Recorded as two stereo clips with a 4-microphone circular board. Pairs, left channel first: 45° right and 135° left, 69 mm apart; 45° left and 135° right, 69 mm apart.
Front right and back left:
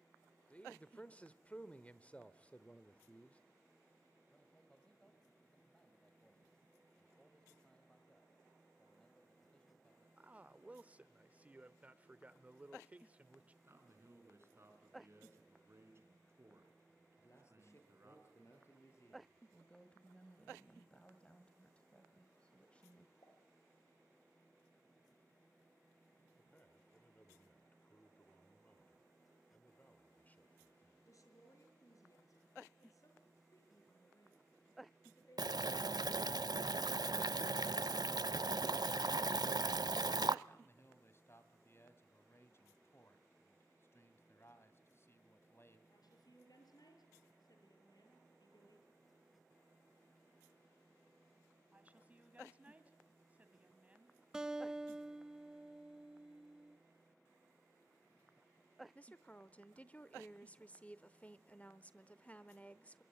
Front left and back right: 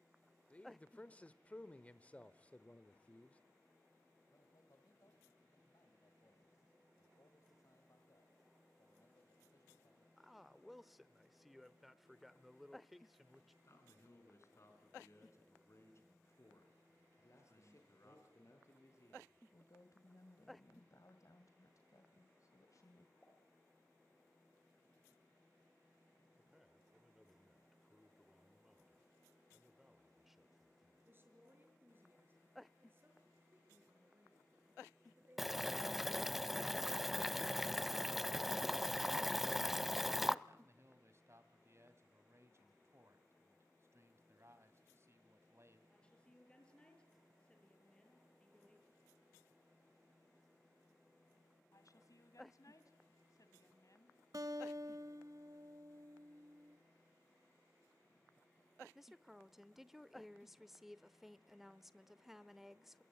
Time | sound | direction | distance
0.5 | a man speaking | straight ahead | 1.2 m
4.3 | a man speaking | 30° left | 2.5 m
10.2 | a man speaking | 140° left | 0.8 m
13.6 | a man speaking | 85° left | 5.5 m
17.2 | a man speaking | straight ahead | 6.5 m
19.5 | a woman speaking | 25° left | 2.0 m
23.2 | a pop | 30° right | 7 m
26.4 | a man speaking | 55° right | 1.3 m
31.1 | a woman speaking | 80° right | 6 m
35.4 | boiling | 135° left | 0.5 m
40.5 | a man speaking | 95° right | 2 m
45.9 | a woman speaking | 30° right | 6.5 m
51.7 | a woman speaking | 70° left | 2.5 m
54.3 | a guitar | 145° right | 0.9 m
59.0 | a woman speaking | 60° right | 0.8 m